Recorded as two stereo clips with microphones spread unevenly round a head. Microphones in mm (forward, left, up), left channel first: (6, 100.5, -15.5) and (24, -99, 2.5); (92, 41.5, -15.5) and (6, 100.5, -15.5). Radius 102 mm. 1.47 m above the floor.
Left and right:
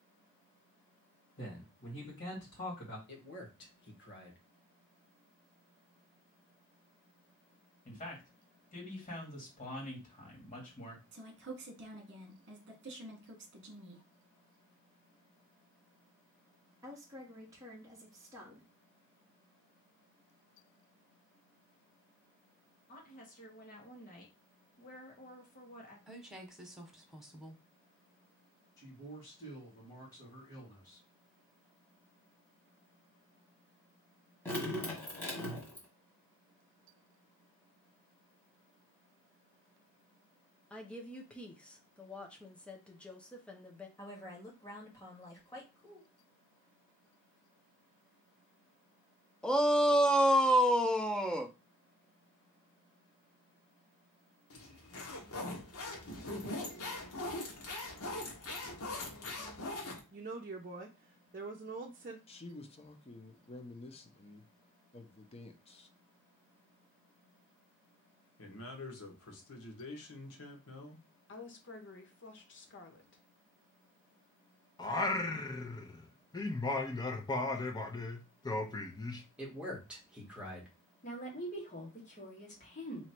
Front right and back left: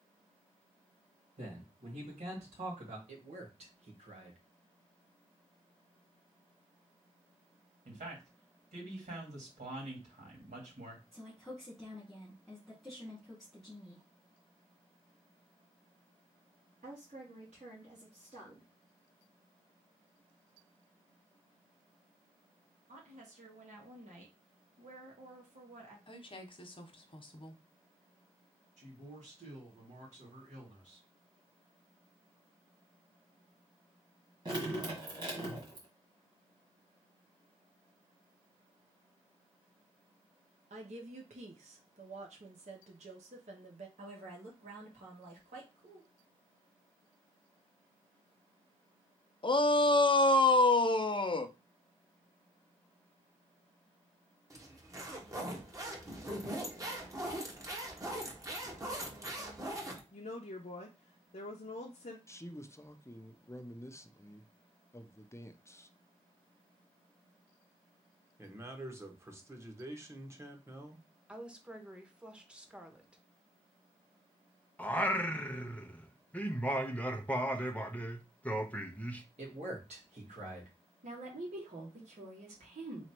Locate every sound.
1.4 s a man speaking: 140° left, 1.9 m
3.1 s a man speaking: 130° left, 1.7 m
7.8 s a man speaking: 155° left, 2.5 m
11.1 s a woman speaking: 125° right, 1.4 m
16.8 s a woman speaking: 160° right, 1.2 m
22.9 s a woman speaking: 150° left, 1.6 m
26.1 s a woman speaking: 5° left, 1.1 m
28.8 s a man speaking: 160° left, 2 m
34.5 s dripping: 175° left, 1.8 m
40.7 s a woman speaking: straight behind, 0.7 m
44.0 s a woman speaking: 170° left, 1.8 m
49.4 s a shout: 10° left, 0.6 m
54.5 s a zipper: 85° left, 1.4 m
60.1 s a woman speaking: 40° right, 0.6 m
62.3 s a man speaking: 30° left, 0.7 m
68.4 s a man speaking: 80° left, 1.3 m
71.3 s a woman speaking: 65° left, 1.1 m
74.8 s singing: 35° left, 0.6 m
79.4 s a man speaking: 170° right, 1.5 m
81.0 s a woman speaking: 155° left, 1.8 m